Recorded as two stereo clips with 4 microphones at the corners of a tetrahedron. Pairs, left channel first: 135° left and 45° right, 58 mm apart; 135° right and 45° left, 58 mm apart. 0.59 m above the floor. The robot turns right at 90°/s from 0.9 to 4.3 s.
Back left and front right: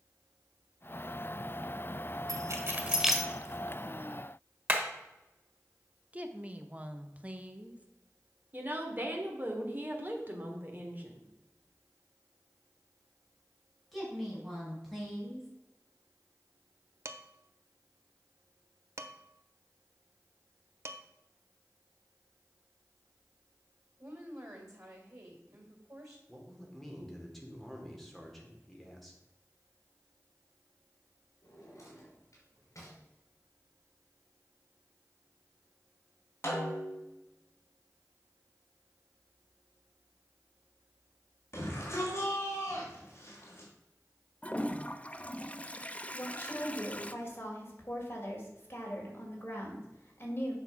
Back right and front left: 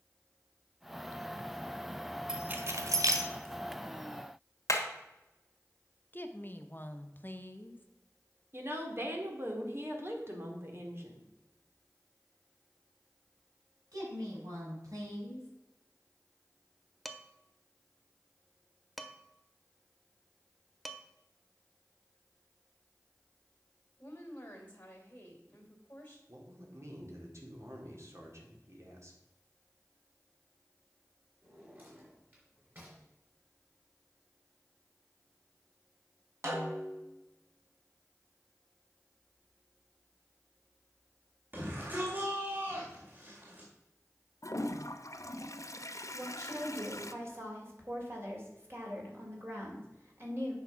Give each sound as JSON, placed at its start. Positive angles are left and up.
{"t": 2.3, "sound": "keys jangling", "azimuth_deg": -35, "distance_m": 1.2}
{"t": 4.7, "sound": "hammering", "azimuth_deg": -105, "distance_m": 1.6}
{"t": 6.1, "sound": "a woman speaking", "azimuth_deg": -100, "distance_m": 0.8}
{"t": 8.5, "sound": "a woman speaking", "azimuth_deg": 10, "distance_m": 1.5}
{"t": 13.9, "sound": "a woman speaking", "azimuth_deg": 50, "distance_m": 4.5}
{"t": 17.1, "sound": "dishes clattering", "azimuth_deg": -45, "distance_m": 0.7}
{"t": 24.0, "sound": "a woman speaking", "azimuth_deg": -75, "distance_m": 2.0}
{"t": 26.3, "sound": "a man speaking", "azimuth_deg": 50, "distance_m": 1.9}
{"t": 31.4, "sound": "a drawer", "azimuth_deg": 100, "distance_m": 4.0}
{"t": 36.4, "sound": "a snare drum", "azimuth_deg": 85, "distance_m": 3.0}
{"t": 41.5, "sound": "a shout", "azimuth_deg": 100, "distance_m": 2.0}
{"t": 44.4, "sound": "a toilet flushing", "azimuth_deg": -160, "distance_m": 0.5}
{"t": 46.1, "sound": "a woman speaking", "azimuth_deg": 90, "distance_m": 2.5}